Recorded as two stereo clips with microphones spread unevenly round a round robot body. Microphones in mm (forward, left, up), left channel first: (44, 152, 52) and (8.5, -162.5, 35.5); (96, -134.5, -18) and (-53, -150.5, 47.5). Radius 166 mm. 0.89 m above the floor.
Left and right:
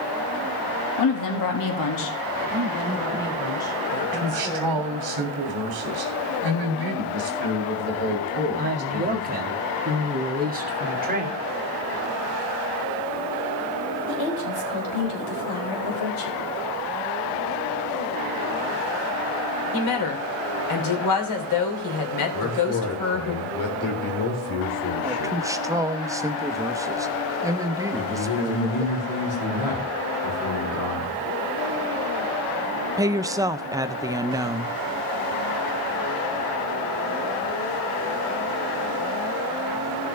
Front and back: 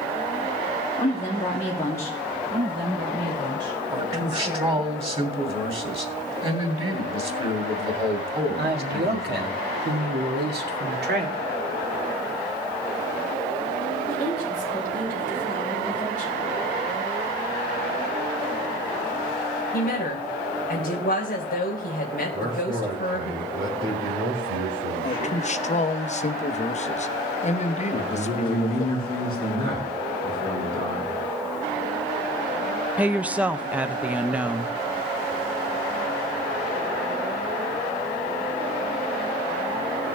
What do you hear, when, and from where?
1.0 s a woman speaking: 70° left, 2.0 m
2.5 s a woman speaking: 160° left, 2.5 m
3.9 s a man speaking: 115° right, 2.5 m
8.6 s a man speaking: 160° right, 2.0 m
14.1 s a woman speaking: 85° left, 4.5 m
19.7 s a woman speaking: 55° left, 2.5 m
22.3 s a man speaking: 130° left, 3 m
25.0 s a man speaking: 20° right, 1.0 m
27.9 s a man speaking: 130° left, 8 m
33.0 s a woman speaking: 40° right, 0.5 m